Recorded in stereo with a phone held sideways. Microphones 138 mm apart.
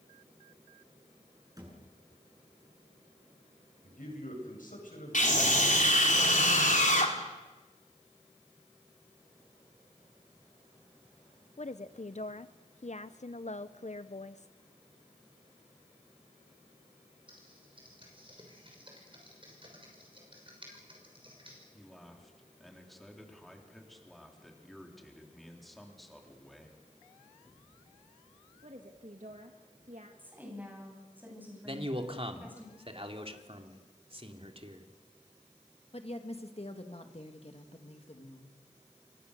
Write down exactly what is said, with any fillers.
Give you a conception of What is it, Theodora? He asked in a low, clear voice. He laughed, an excited, high-pitched laugh that irritated me in some subtle way. What is it, Theodora? He asked. Say now, said Missus Then you will come, said Alyosha from seeing her tear. But yet Missus Dale did not dare to get up and leave the room.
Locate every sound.
1.6 s a thud: 25° right (ahead or behind), 7 m
3.8 s a man speaking: 80° left, 8 m
5.1 s a scream: 70° left (ahead or behind), 4.5 m
11.6 s a woman speaking: 60° left (ahead or behind), 0.6 m
17.3 s typing on a keyboard: 40° right (ahead or behind), 6.5 m
21.7 s a man speaking: centre (ahead or behind), 3.5 m
28.6 s a woman speaking: 65° right (ahead or behind), 1.9 m
30.2 s a woman speaking: 15° right (ahead or behind), 9.5 m
31.6 s a man speaking: 45° right (ahead or behind), 2.5 m
35.9 s a woman speaking: 50° left (ahead or behind), 1.9 m